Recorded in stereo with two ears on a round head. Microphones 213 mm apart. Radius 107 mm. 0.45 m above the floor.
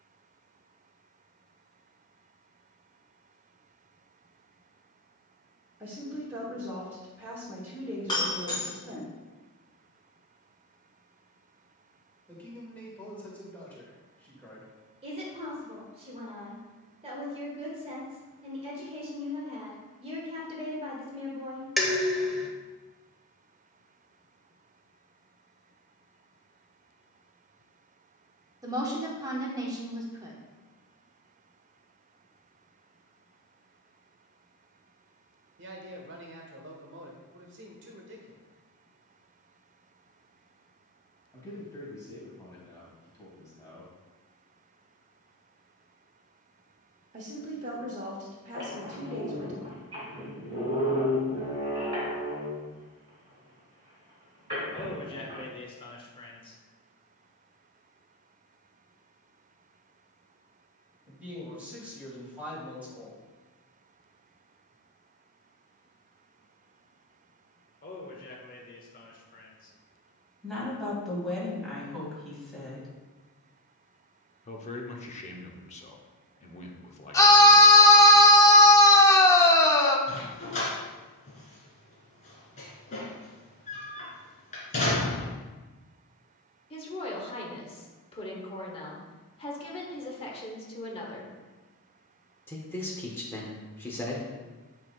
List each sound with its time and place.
5.8 s a woman speaking: 10° right (ahead or behind), 1.3 m
8.1 s breaking glass: 20° left (ahead or behind), 2.5 m
12.3 s a man speaking: 5° left (ahead or behind), 2 m
15.0 s a woman speaking: 25° right (ahead or behind), 1.6 m
21.8 s dishes clattering: centre (ahead or behind), 1.0 m
28.6 s a woman speaking: 15° right (ahead or behind), 1.0 m
35.6 s a man speaking: 50° right (ahead or behind), 1.3 m
41.3 s a man speaking: 15° left (ahead or behind), 2.5 m
47.1 s a woman speaking: 30° right (ahead or behind), 1.2 m
48.5 s a squeak: 25° right (ahead or behind), 3 m
54.7 s a man speaking: 20° left (ahead or behind), 1.1 m
61.1 s a man speaking: 5° right (ahead or behind), 2.5 m
67.8 s a man speaking: 40° left (ahead or behind), 1.1 m
70.4 s a woman speaking: centre (ahead or behind), 3 m
74.5 s a man speaking: 30° left (ahead or behind), 0.8 m
77.1 s a scream: 15° left (ahead or behind), 0.7 m
80.1 s a dog barking: 30° left (ahead or behind), 2 m
86.7 s a woman speaking: 25° left (ahead or behind), 1.3 m
92.5 s a man speaking: 10° left (ahead or behind), 0.9 m